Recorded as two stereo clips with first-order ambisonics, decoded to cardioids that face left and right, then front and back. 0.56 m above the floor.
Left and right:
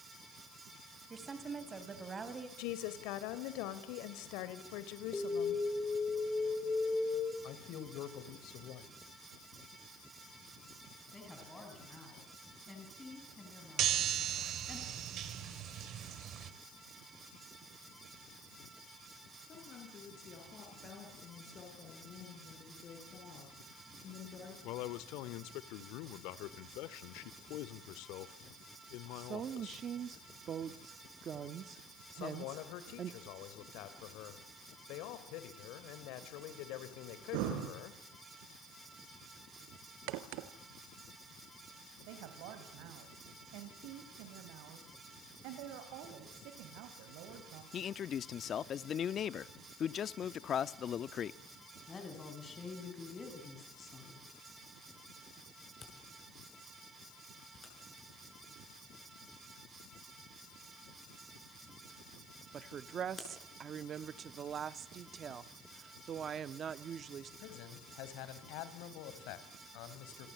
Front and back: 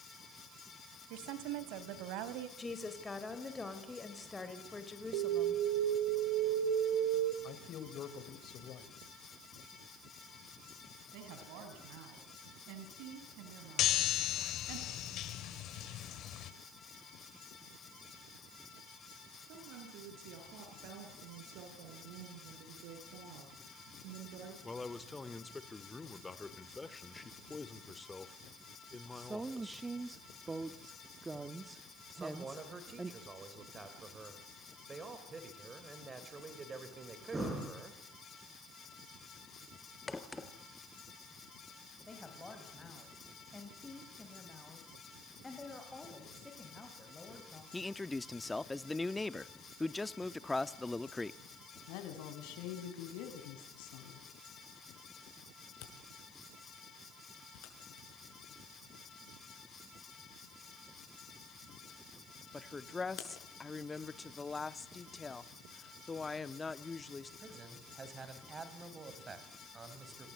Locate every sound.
1.1 s a woman speaking: 160° right, 3 m
2.6 s a woman speaking: 80° left, 2.5 m
5.1 s an alarm: 170° left, 2.5 m
7.4 s a man speaking: 50° left, 3.5 m
11.1 s a woman speaking: 175° left, 5.5 m
13.8 s a chime: 45° right, 2.5 m
19.5 s a woman speaking: 155° left, 9.5 m
24.6 s a man speaking: 80° left, 1.6 m
29.1 s a woman speaking: 110° right, 1.0 m
32.1 s a man speaking: 110° left, 3 m
37.3 s breathing: 100° right, 7.5 m
40.1 s a crack: 80° right, 1.7 m
42.1 s a woman speaking: 80° right, 3.5 m
47.7 s a man speaking: 75° left, 0.6 m
51.9 s a woman speaking: 15° left, 5.5 m
55.8 s a camera shutter: 15° left, 6.5 m
62.5 s a woman speaking: 65° right, 0.8 m
67.4 s a man speaking: 110° left, 3.5 m